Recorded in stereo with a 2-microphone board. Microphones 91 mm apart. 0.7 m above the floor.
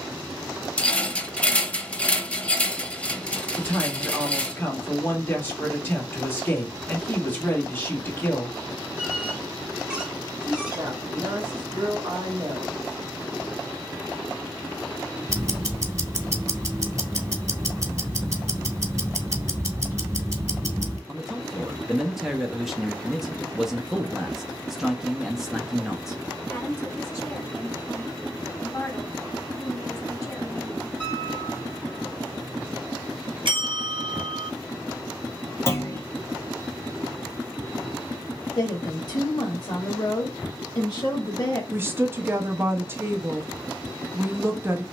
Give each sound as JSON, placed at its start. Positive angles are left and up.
{"t": 0.8, "sound": "a rattle", "side_deg": 15, "distance_m": 0.5}
{"t": 3.6, "sound": "a man speaking", "side_deg": 20, "distance_m": 1.6}
{"t": 9.0, "sound": "a squeak", "side_deg": -5, "distance_m": 1.7}
{"t": 10.4, "sound": "a woman speaking", "side_deg": -45, "distance_m": 1.2}
{"t": 15.3, "sound": "ticking", "side_deg": -35, "distance_m": 0.9}
{"t": 21.1, "sound": "a man speaking", "side_deg": -5, "distance_m": 0.5}
{"t": 26.5, "sound": "a woman speaking", "side_deg": 20, "distance_m": 2.5}
{"t": 31.0, "sound": "a piano", "side_deg": 20, "distance_m": 2.5}
{"t": 33.5, "sound": "a bell", "side_deg": -65, "distance_m": 0.7}
{"t": 35.7, "sound": "a clunk", "side_deg": 30, "distance_m": 1.2}
{"t": 38.5, "sound": "a woman speaking", "side_deg": 45, "distance_m": 1.0}
{"t": 41.7, "sound": "a woman speaking", "side_deg": -25, "distance_m": 0.5}